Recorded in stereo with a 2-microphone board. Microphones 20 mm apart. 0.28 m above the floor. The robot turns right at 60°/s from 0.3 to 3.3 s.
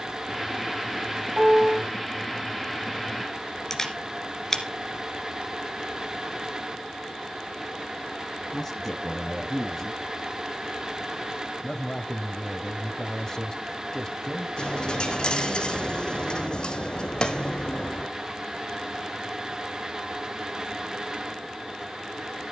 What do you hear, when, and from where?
1.4 s a piano: 35° right (ahead or behind), 2.5 m; by 1.8 s 5° right (ahead or behind), 2.5 m
3.7 s a camera shutter: 15° left (ahead or behind), 1.9 m
8.5 s a man speaking: 10° left (ahead or behind), 2 m
11.6 s a man speaking: 25° left (ahead or behind), 1.3 m
14.6 s a dropped coin: 40° left (ahead or behind), 1.3 m